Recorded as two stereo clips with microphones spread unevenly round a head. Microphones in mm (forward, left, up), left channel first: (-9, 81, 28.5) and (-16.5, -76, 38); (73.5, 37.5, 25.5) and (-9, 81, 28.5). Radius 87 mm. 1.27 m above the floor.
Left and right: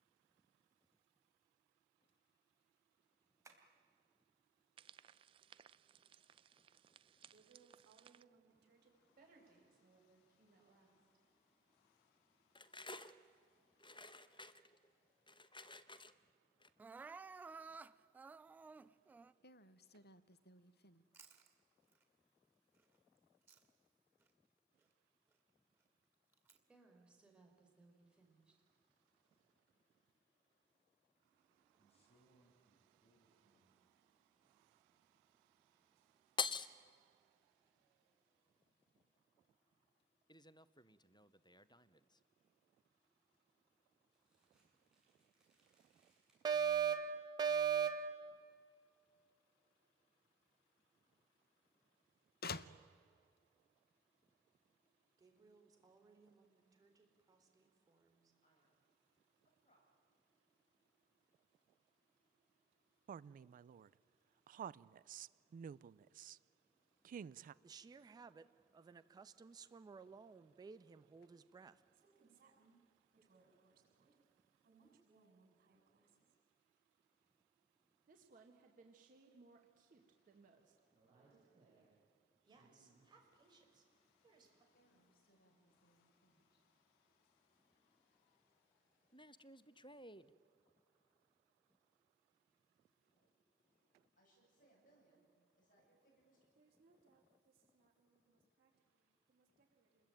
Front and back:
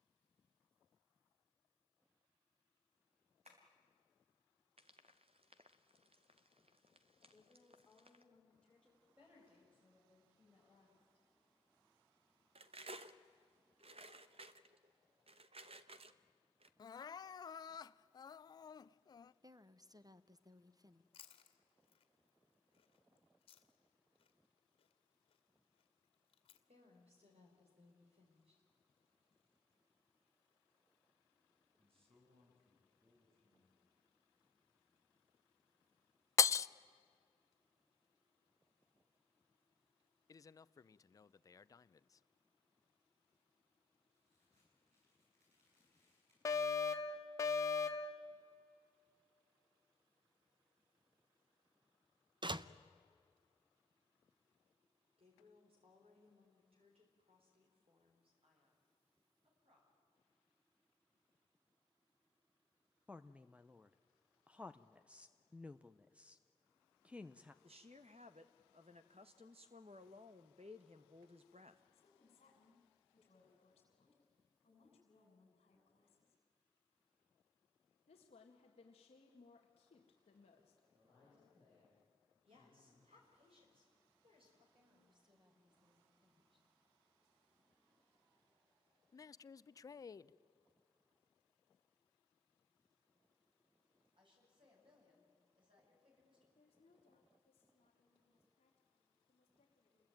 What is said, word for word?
Pharaoh stood up as though he'd finished. Pharaoh stood up as though he'd finished. And so on. It is enough for me to know that they are diamonds. Gabriel was already among the turgid prostate forms. I am. A prophet. Pardon me, my lord. Haughtiness, nobleness. Kings have... The sheer habit of an accustomed swimmer alone bade him hold his breath. Silk and satin, which were at worst light, were once rare among hieroglyphs. This one had been a shade more acute than most. Right there. Yes, have patience. Where's Pharaoh still having his little finish? Master is betrayed. I should say a million. Is that your figure, Mister There's no doubt that this is not going to be most practical, the most decorative,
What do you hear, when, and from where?
3.5 s tapping: 165° right, 3 m
4.8 s frying: 150° right, 0.5 m
7.3 s a woman speaking: 110° right, 5 m
9.2 s a woman speaking: 125° right, 7 m
12.6 s cutlery clinking: 150° left, 0.8 m
16.8 s crying: 15° right, 0.6 m
19.4 s a woman speaking: 105° left, 1.0 m
21.1 s chewing: 15° right, 2 m
26.7 s a woman speaking: 175° right, 4.5 m
31.8 s a man speaking: 140° left, 7 m
36.4 s breaking glass: 25° left, 0.5 m
40.3 s a man speaking: 25° left, 0.8 m
44.1 s a crack: straight behind, 9 m
46.5 s a fire alarm: 45° right, 1.4 m
52.4 s a door slam: 120° left, 0.7 m
55.2 s a woman speaking: 160° right, 4 m
58.4 s a man speaking: 140° left, 9 m
63.1 s a woman speaking: 125° right, 0.7 m
67.6 s a woman speaking: 160° right, 1.0 m
71.9 s a woman speaking: 60° right, 7.5 m
78.1 s a woman speaking: 50° right, 1.8 m
80.9 s a woman speaking: 145° right, 9 m
82.5 s a woman speaking: 155° right, 5 m
84.7 s a woman speaking: 120° left, 6 m
89.1 s a man speaking: 25° left, 0.8 m
94.2 s a woman speaking: 125° left, 9.5 m
96.5 s a woman speaking: 65° right, 4.5 m